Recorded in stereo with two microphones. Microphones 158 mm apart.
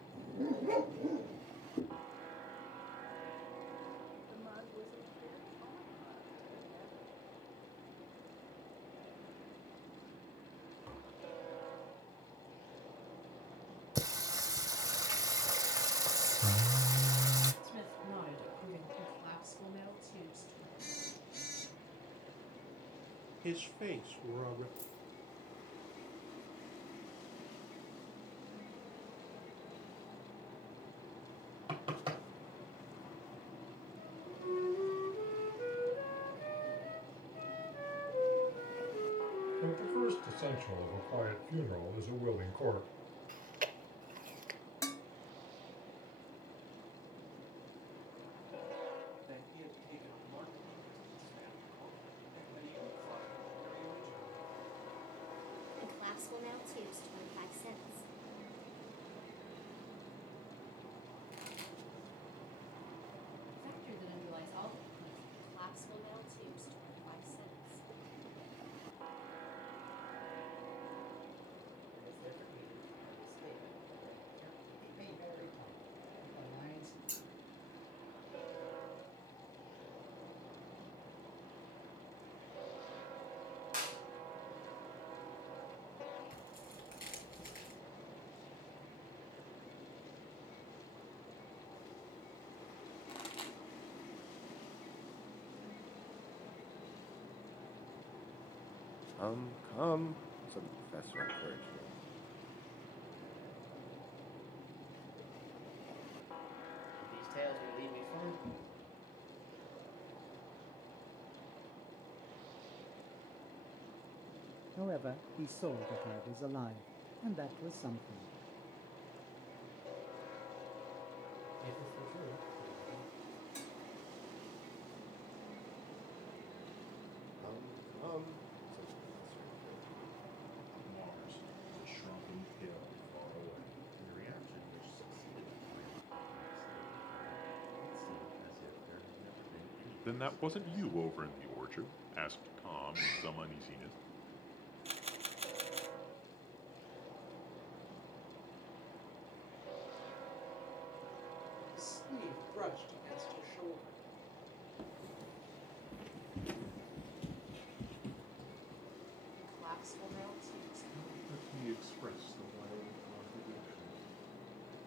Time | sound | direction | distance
0.1 | a dog barking | 70° right (ahead or behind) | 3.5 m
1.8 | a thud | 50° left (ahead or behind) | 1.7 m
4.3 | a woman speaking | 20° right (ahead or behind) | 1.7 m
10.9 | tapping | 15° right (ahead or behind) | 0.9 m
13.9 | singing | 20° right (ahead or behind) | 0.8 m
17.6 | a woman speaking | 65° right (ahead or behind) | 3.5 m
19.0 | a woman speaking | 70° left (ahead or behind) | 4.5 m
20.8 | a phone buzzing | 75° left (ahead or behind) | 2.5 m
23.4 | a man speaking | 55° right (ahead or behind) | 1.4 m
24.8 | a dropped coin | 60° right (ahead or behind) | 5.5 m
31.7 | knocking | 35° right (ahead or behind) | 3 m
34.0 | a flute | 75° left (ahead or behind) | 5.5 m
39.6 | a man speaking | 80° right | 3.5 m
43.3 | chewing | 60° right (ahead or behind) | 0.5 m
44.8 | dishes clattering | 20° left (ahead or behind) | 0.9 m
49.3 | a man speaking | 35° right (ahead or behind) | 3.5 m
55.8 | a woman speaking | 55° right (ahead or behind) | 2 m
61.3 | a pop | 65° right (ahead or behind) | 2.5 m
63.5 | a woman speaking | 65° right (ahead or behind) | 4.5 m
65.3 | a woman speaking | 35° left (ahead or behind) | 2.5 m
71.9 | a man speaking | 75° right (ahead or behind) | 3 m
74.8 | a man speaking | 70° left (ahead or behind) | 5.5 m
77.1 | scissors | 55° right (ahead or behind) | 3.5 m
83.7 | a clap | 60° right (ahead or behind) | 4 m
86.3 | tearing paper | 65° left (ahead or behind) | 5.5 m
93.1 | a pop | 35° left (ahead or behind) | 1.9 m
99.2 | a man speaking | 10° left (ahead or behind) | 0.6 m
101.1 | a piano | 15° left (ahead or behind) | 1.2 m
107.0 | a man speaking | 70° left (ahead or behind) | 2.5 m
108.4 | a cupboard door | 10° right (ahead or behind) | 1.2 m
114.8 | a man speaking | 15° right (ahead or behind) | 0.6 m
121.6 | a man speaking | 65° left (ahead or behind) | 2.5 m
123.5 | dishes clattering | 50° left (ahead or behind) | 3 m
127.4 | a man speaking | 55° right (ahead or behind) | 2 m
130.9 | a man speaking | 75° left (ahead or behind) | 3 m
134.0 | a man speaking | 65° right (ahead or behind) | 3 m
140.1 | a man speaking | 10° left (ahead or behind) | 0.7 m
142.9 | a bird | 70° left (ahead or behind) | 3.5 m
144.8 | a camera shutter | 40° right (ahead or behind) | 0.6 m
151.7 | a woman speaking | 25° left (ahead or behind) | 3 m
154.8 | footsteps | 35° right (ahead or behind) | 1.2 m
159.4 | a woman speaking | 20° right (ahead or behind) | 3 m
160.9 | a man speaking | 20° right (ahead or behind) | 2.5 m